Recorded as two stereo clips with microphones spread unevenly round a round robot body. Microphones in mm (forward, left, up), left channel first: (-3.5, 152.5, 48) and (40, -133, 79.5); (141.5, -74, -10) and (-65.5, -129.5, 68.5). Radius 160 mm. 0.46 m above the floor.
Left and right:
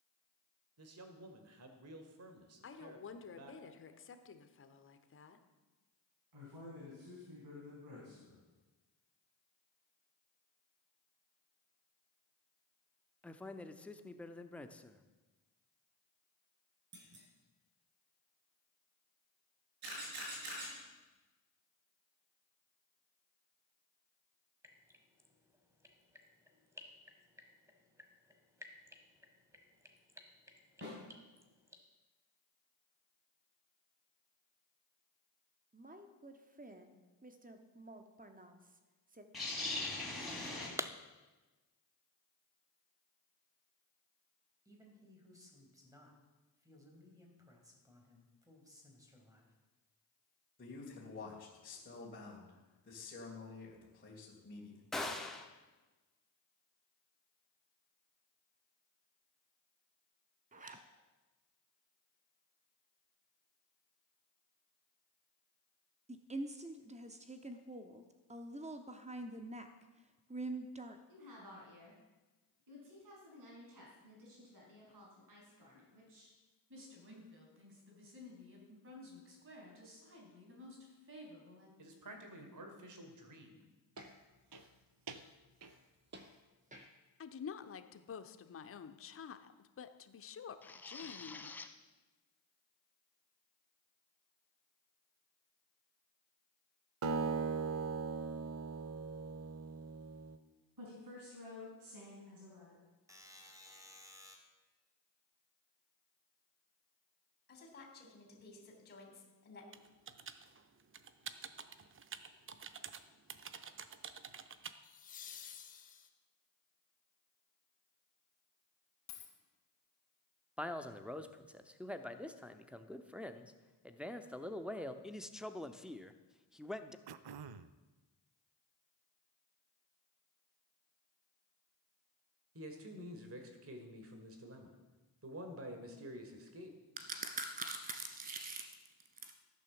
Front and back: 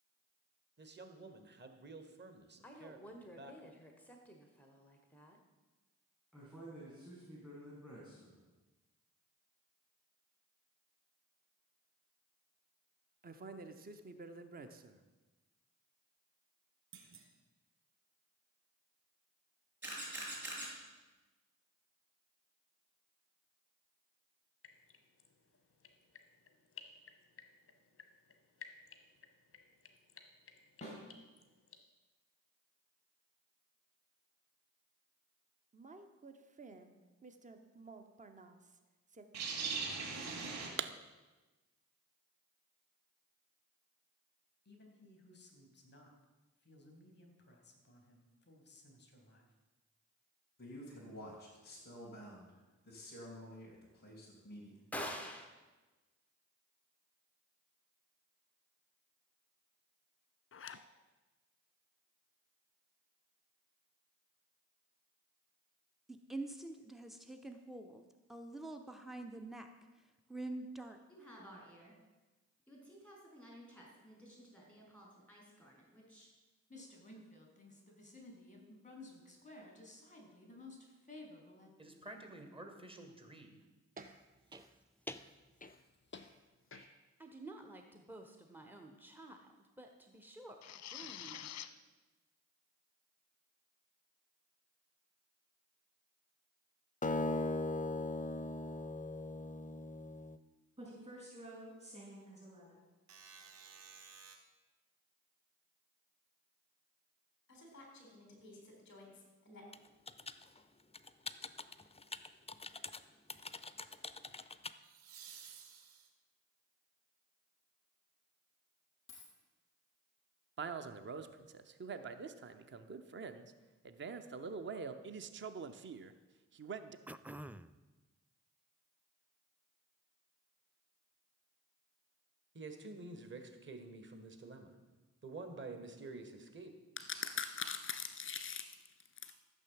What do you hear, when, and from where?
0.8 s a man speaking: 115° right, 1.8 m
2.6 s a woman speaking: 80° left, 1.4 m
6.3 s a man speaking: 75° right, 4.5 m
13.2 s a man speaking: 160° left, 0.9 m
16.9 s a clunk: 135° right, 2.5 m
19.8 s a camera shutter: 85° right, 6 m
24.6 s dripping: straight ahead, 1.4 m
30.8 s a snare drum: 35° right, 5 m
35.7 s a woman speaking: 110° right, 1.3 m
39.3 s a bird: 175° right, 3 m
40.8 s a clap: 165° right, 0.6 m
44.6 s a man speaking: straight ahead, 3 m
50.6 s a man speaking: 45° left, 3 m
54.9 s a gunshot: 25° left, 1.4 m
60.5 s a zipper: 20° right, 0.8 m
66.1 s a woman speaking: 30° right, 0.9 m
71.1 s a woman speaking: 65° right, 5 m
76.7 s a woman speaking: 35° right, 4 m
81.8 s a man speaking: 90° right, 2.5 m
84.0 s footsteps: 125° right, 1.2 m; by 86.9 s 15° right, 1.7 m
87.2 s a woman speaking: 95° left, 1.0 m
90.6 s tearing paper: 10° left, 0.7 m
97.0 s a guitar: 35° right, 0.7 m
100.8 s a woman speaking: 100° right, 5.5 m
103.1 s a buzzer: 165° right, 1.7 m
107.5 s a woman speaking: 45° left, 3.5 m
109.7 s typing on a keyboard: 35° right, 0.7 m
114.8 s laughter: 155° left, 1.6 m
119.1 s a dropped coin: 65° left, 2.5 m
120.6 s a man speaking: 175° right, 0.9 m
125.0 s a man speaking: straight behind, 0.8 m
127.1 s throat clearing: 80° right, 0.6 m
132.6 s a man speaking: 125° right, 1.9 m
137.0 s a crack: 20° right, 1.2 m